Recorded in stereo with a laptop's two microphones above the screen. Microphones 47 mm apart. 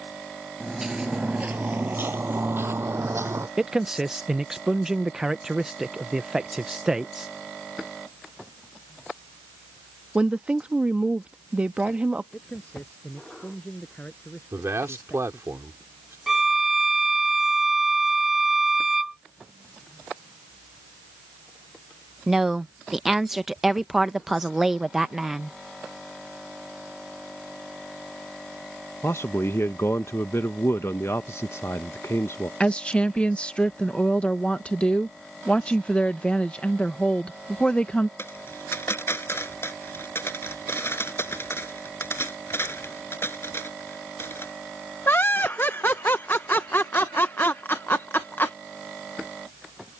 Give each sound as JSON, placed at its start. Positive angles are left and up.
{"t": 0.6, "sound": "footsteps", "side_deg": -5}
{"t": 3.6, "sound": "a man speaking", "side_deg": -10}
{"t": 10.2, "sound": "a woman speaking", "side_deg": -25}
{"t": 12.3, "sound": "a man speaking", "side_deg": 30}
{"t": 14.5, "sound": "a man speaking", "side_deg": -70}
{"t": 16.3, "sound": "a violin", "side_deg": -5}
{"t": 22.3, "sound": "a woman speaking", "side_deg": -5}
{"t": 29.0, "sound": "a man speaking", "side_deg": 70}
{"t": 32.6, "sound": "a woman speaking", "side_deg": 25}
{"t": 38.2, "sound": "a dropped coin", "side_deg": 55}
{"t": 45.1, "sound": "laughter", "side_deg": 50}